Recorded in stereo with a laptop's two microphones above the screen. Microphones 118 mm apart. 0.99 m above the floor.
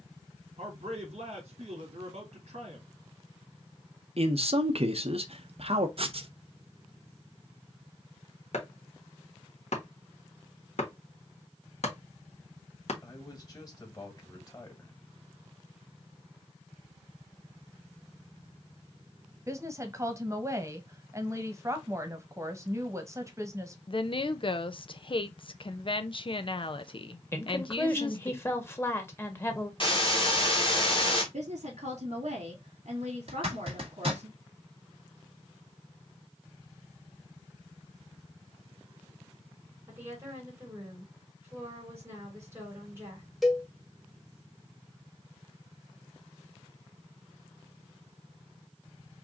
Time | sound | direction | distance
0.6 | a man speaking | 70° right (ahead or behind) | 2.5 m
4.2 | a man speaking | 55° right (ahead or behind) | 0.8 m
6.0 | writing | 50° right (ahead or behind) | 0.5 m
8.5 | chopping | 70° left (ahead or behind) | 1.4 m
13.0 | a man speaking | 30° left (ahead or behind) | 2 m
19.5 | a woman speaking | 25° right (ahead or behind) | 1.2 m
23.9 | a woman speaking | 45° left (ahead or behind) | 0.5 m
27.3 | a woman speaking | 20° left (ahead or behind) | 1.4 m
29.8 | a hiss | 45° left (ahead or behind) | 1.4 m
31.3 | a woman speaking | 75° right (ahead or behind) | 2 m
33.3 | a zipper | 50° right (ahead or behind) | 2 m
39.9 | a woman speaking | 25° right (ahead or behind) | 2.5 m
43.4 | a cowbell | centre (ahead or behind) | 1.1 m